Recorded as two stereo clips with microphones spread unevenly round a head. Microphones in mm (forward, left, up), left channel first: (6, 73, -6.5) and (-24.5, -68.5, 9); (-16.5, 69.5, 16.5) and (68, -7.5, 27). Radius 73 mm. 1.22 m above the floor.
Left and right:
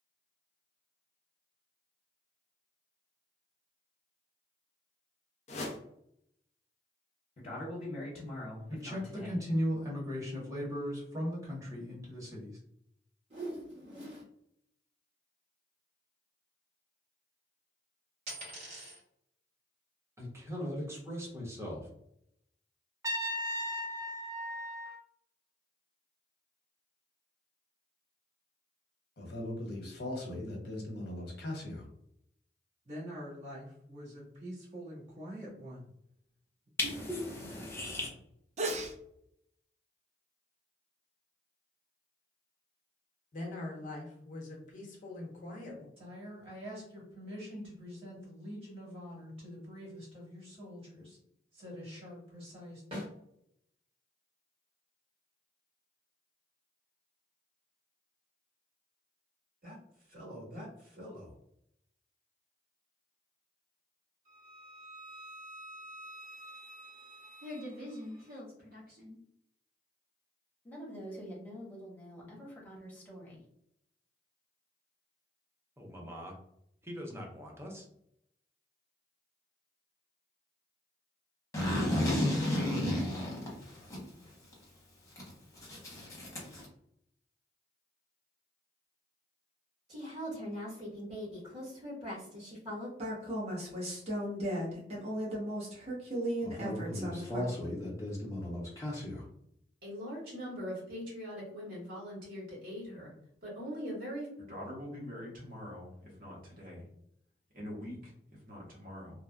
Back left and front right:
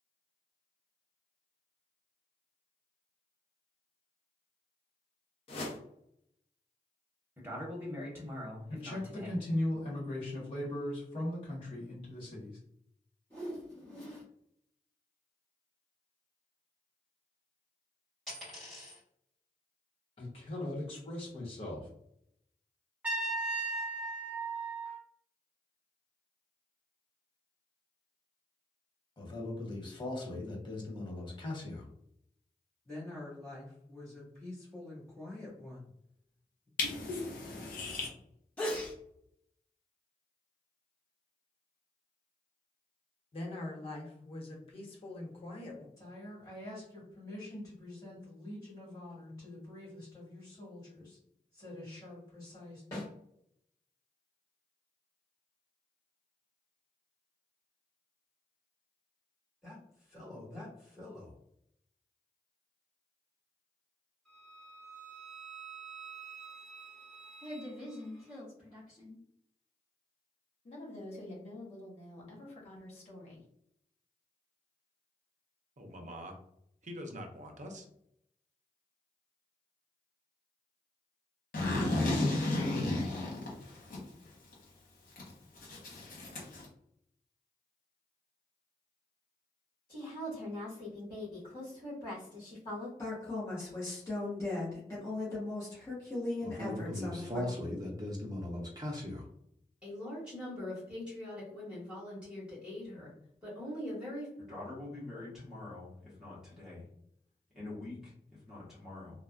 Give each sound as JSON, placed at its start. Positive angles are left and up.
{"t": 5.5, "sound": "a whoosh", "azimuth_deg": 115, "distance_m": 0.6}
{"t": 7.4, "sound": "a man speaking", "azimuth_deg": 30, "distance_m": 0.8}
{"t": 8.7, "sound": "a man speaking", "azimuth_deg": -175, "distance_m": 1.4}
{"t": 13.3, "sound": "a whoosh", "azimuth_deg": -155, "distance_m": 1.6}
{"t": 18.3, "sound": "a dropped coin", "azimuth_deg": -135, "distance_m": 1.7}
{"t": 20.2, "sound": "a man speaking", "azimuth_deg": -175, "distance_m": 1.1}
{"t": 23.0, "sound": "a trumpet", "azimuth_deg": -100, "distance_m": 0.5}
{"t": 29.2, "sound": "a man speaking", "azimuth_deg": 90, "distance_m": 1.0}
{"t": 32.9, "sound": "a woman speaking", "azimuth_deg": -145, "distance_m": 1.9}
{"t": 36.8, "sound": "crushing", "azimuth_deg": 155, "distance_m": 0.6}
{"t": 38.6, "sound": "a sneeze", "azimuth_deg": -145, "distance_m": 0.5}
{"t": 43.3, "sound": "a woman speaking", "azimuth_deg": 105, "distance_m": 0.9}
{"t": 46.0, "sound": "a woman speaking", "azimuth_deg": -155, "distance_m": 2.0}
{"t": 52.9, "sound": "a snare drum", "azimuth_deg": -155, "distance_m": 1.6}
{"t": 59.6, "sound": "a man speaking", "azimuth_deg": -135, "distance_m": 1.8}
{"t": 64.2, "sound": "a violin", "azimuth_deg": -140, "distance_m": 1.6}
{"t": 67.4, "sound": "a woman speaking", "azimuth_deg": -130, "distance_m": 1.0}
{"t": 70.7, "sound": "a woman speaking", "azimuth_deg": 150, "distance_m": 1.1}
{"t": 75.8, "sound": "a man speaking", "azimuth_deg": -25, "distance_m": 0.5}
{"t": 81.5, "sound": "a zipper", "azimuth_deg": 150, "distance_m": 1.1}
{"t": 89.9, "sound": "a woman speaking", "azimuth_deg": -165, "distance_m": 1.4}
{"t": 93.0, "sound": "a woman speaking", "azimuth_deg": -150, "distance_m": 1.0}
{"t": 96.4, "sound": "a man speaking", "azimuth_deg": 15, "distance_m": 0.6}
{"t": 99.8, "sound": "a woman speaking", "azimuth_deg": -125, "distance_m": 1.4}
{"t": 104.4, "sound": "a man speaking", "azimuth_deg": -130, "distance_m": 1.0}